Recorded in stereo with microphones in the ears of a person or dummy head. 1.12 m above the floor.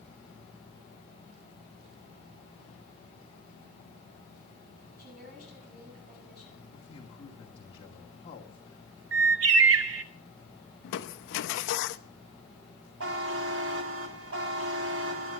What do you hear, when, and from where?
5.0 s a woman speaking: 50° right (ahead or behind), 9 m
6.7 s a man speaking: 25° left (ahead or behind), 2.5 m
9.1 s a bird: 75° right (ahead or behind), 0.8 m
10.8 s crushing: 60° left (ahead or behind), 0.7 m
13.0 s a buzzer: 90° right, 1.9 m